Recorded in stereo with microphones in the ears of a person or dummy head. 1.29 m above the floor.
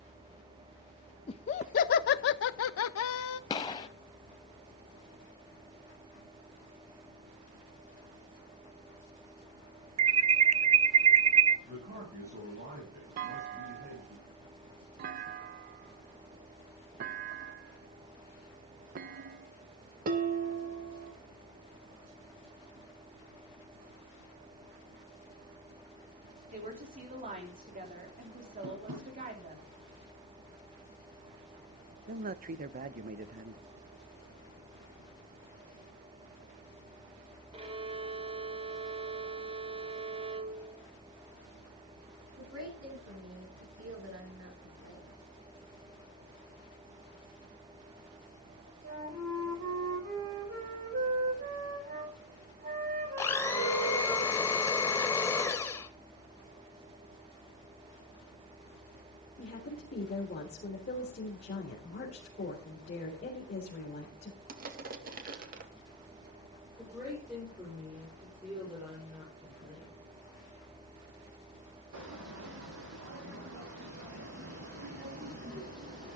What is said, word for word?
They were to see the lines together, and Priscilla was to guide them. Do not treat her bad, you made it, honey. It's a great thing for me to feel that I'm not controlled. He happened to be there once when the Philistine giant marched forth and dared any Israelite to... It's a great thing for me to feel that I'm not to blame.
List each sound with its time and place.
1.3 s laughter: 30° left (ahead or behind), 1.0 m; by 3.4 s 75° left (ahead or behind), 0.9 m
3.5 s a gunshot: 20° left (ahead or behind), 1.2 m
10.0 s an alarm: 35° right (ahead or behind), 0.6 m
11.7 s a man speaking: 50° right (ahead or behind), 7 m
13.2 s a clunk: 45° right (ahead or behind), 0.6 m
20.1 s dishes clattering: 45° right (ahead or behind), 1.4 m
26.5 s a woman speaking: 40° right (ahead or behind), 3 m
28.6 s tapping: 65° right (ahead or behind), 6.5 m
32.1 s a man speaking: 40° right (ahead or behind), 0.8 m
37.5 s a violin: 35° right (ahead or behind), 1.6 m
42.4 s a woman speaking: 80° right, 8.5 m
48.8 s a flute: 50° right (ahead or behind), 8 m
53.2 s a blender: 10° left (ahead or behind), 1.1 m
59.4 s a woman speaking: 40° left (ahead or behind), 3.5 m
64.5 s crushing: 45° right (ahead or behind), 2 m
66.8 s a woman speaking: 10° right (ahead or behind), 5 m
71.9 s footsteps: 75° right (ahead or behind), 9.5 m; by 76.2 s 40° right (ahead or behind), 5.5 m